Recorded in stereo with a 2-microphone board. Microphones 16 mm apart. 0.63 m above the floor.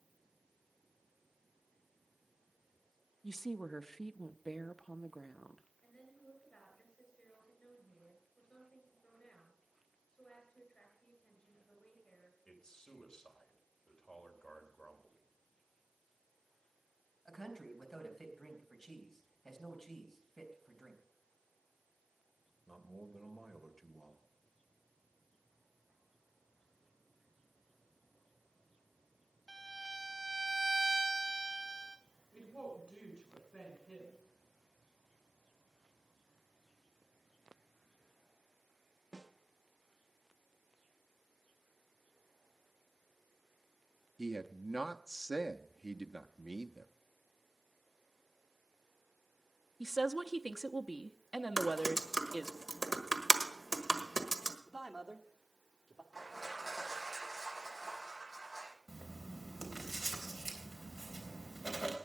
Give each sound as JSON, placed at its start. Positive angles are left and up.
{"t": 3.2, "sound": "a woman speaking", "side_deg": 20, "distance_m": 0.6}
{"t": 5.8, "sound": "a woman speaking", "side_deg": 85, "distance_m": 9.0}
{"t": 12.4, "sound": "a man speaking", "side_deg": 60, "distance_m": 3.5}
{"t": 17.2, "sound": "a man speaking", "side_deg": 25, "distance_m": 3.5}
{"t": 22.7, "sound": "a man speaking", "side_deg": 15, "distance_m": 2.0}
{"t": 29.5, "sound": "a violin", "side_deg": 5, "distance_m": 1.3}
{"t": 32.3, "sound": "a woman speaking", "side_deg": 80, "distance_m": 8.5}
{"t": 39.1, "sound": "a snare drum", "side_deg": 35, "distance_m": 0.9}
{"t": 44.2, "sound": "a man speaking", "side_deg": -20, "distance_m": 0.7}
{"t": 49.8, "sound": "a woman speaking", "side_deg": 20, "distance_m": 0.6}
{"t": 51.6, "sound": "typing on a keyboard", "side_deg": 25, "distance_m": 1.4}
{"t": 54.7, "sound": "a man speaking", "side_deg": -35, "distance_m": 1.6}
{"t": 56.1, "sound": "crushing", "side_deg": 0, "distance_m": 8.5}
{"t": 58.9, "sound": "writing", "side_deg": 10, "distance_m": 3.5}